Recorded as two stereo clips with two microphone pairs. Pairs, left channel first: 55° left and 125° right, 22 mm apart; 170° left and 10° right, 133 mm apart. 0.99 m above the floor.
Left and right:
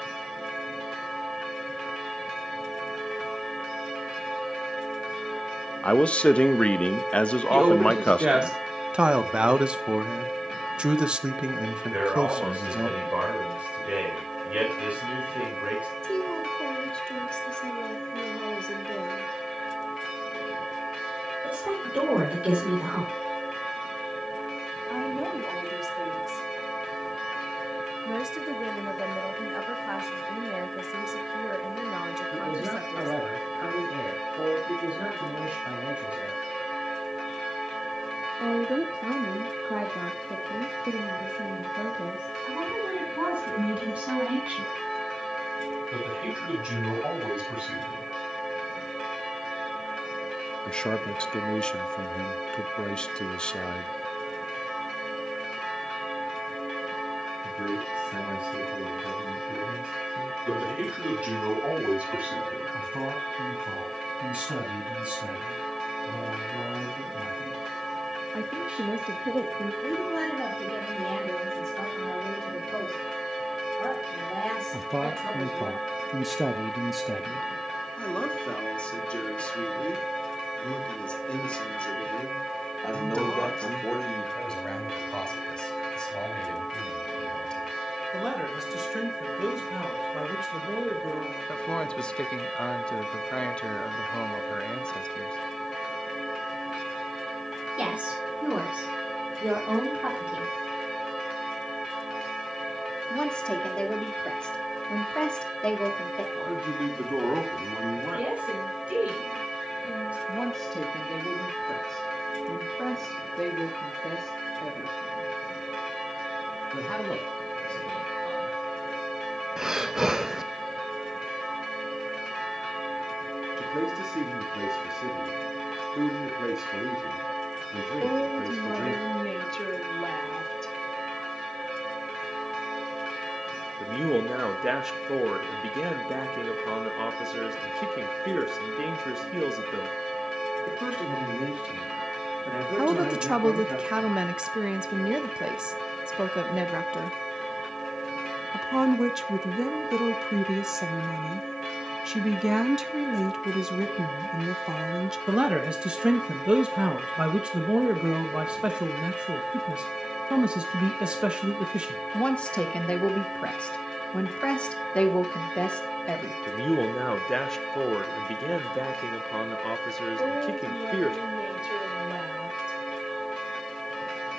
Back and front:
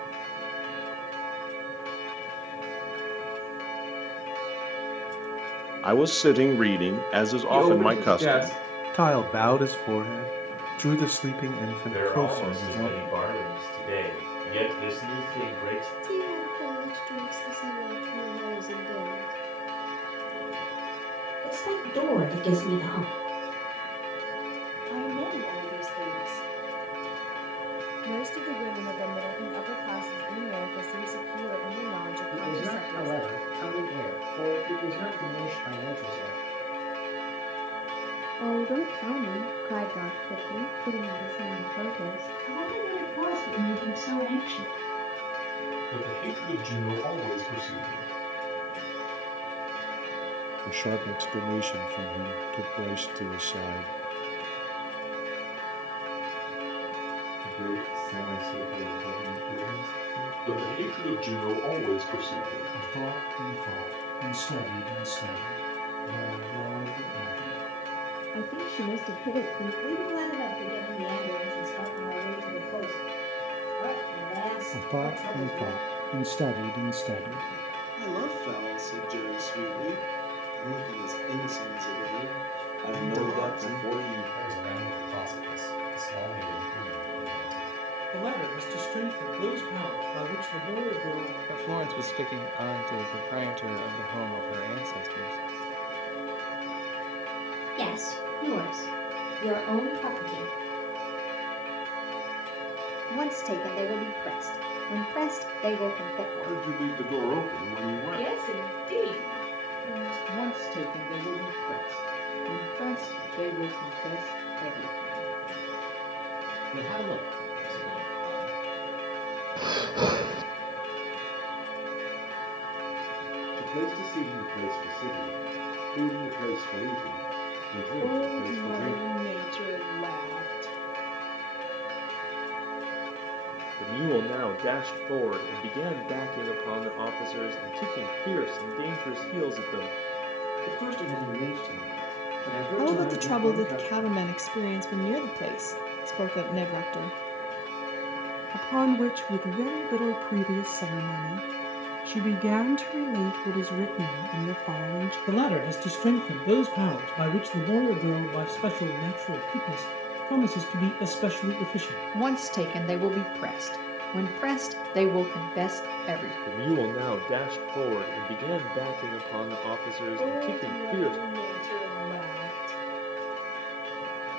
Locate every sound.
5.8 s a man speaking: 85° left, 0.7 m
7.5 s a woman speaking: 85° right, 3 m
8.9 s a man speaking: 115° right, 0.8 m
11.9 s a man speaking: 130° right, 5 m
16.0 s a woman speaking: 10° left, 1.9 m
21.4 s a woman speaking: 135° right, 4.5 m
24.9 s a woman speaking: 40° right, 2 m
28.1 s a woman speaking: 55° right, 1.3 m
32.3 s a man speaking: 90° right, 5 m
38.4 s a woman speaking: 90° right, 1.1 m
42.4 s a woman speaking: 155° right, 8 m
45.9 s a man speaking: 165° right, 6.5 m
50.6 s a man speaking: 10° left, 0.6 m
57.4 s a man speaking: 165° right, 7 m
60.5 s a man speaking: 135° right, 6 m
62.7 s a man speaking: 145° right, 7 m
68.3 s a woman speaking: 160° right, 1.1 m
69.8 s a woman speaking: 135° left, 3 m
74.7 s a man speaking: 40° right, 0.5 m
78.0 s a man speaking: 25° left, 2 m
82.8 s a man speaking: 20° right, 3.5 m
84.3 s a man speaking: straight ahead, 4.5 m
88.1 s a man speaking: 55° right, 4 m
91.5 s a man speaking: 15° left, 0.8 m
97.8 s a woman speaking: 150° right, 3.5 m
103.1 s a woman speaking: 105° left, 1.8 m
106.3 s a man speaking: 110° right, 2.5 m
108.1 s a woman speaking: 110° right, 5.5 m
110.3 s a woman speaking: 130° left, 1.4 m
116.7 s a man speaking: 10° left, 1.6 m
119.6 s breathing: 65° right, 0.6 m
123.6 s a man speaking: 170° left, 2 m
128.0 s a woman speaking: 125° left, 1.4 m
133.8 s a man speaking: 60° right, 1.3 m
140.7 s a man speaking: 150° right, 2.5 m
142.8 s a woman speaking: 160° right, 0.7 m
148.5 s a woman speaking: 80° right, 0.9 m
155.3 s a man speaking: 155° right, 1.0 m
162.1 s a woman speaking: 85° left, 1.3 m
166.5 s a man speaking: 5° right, 0.8 m
170.2 s a woman speaking: 75° right, 3 m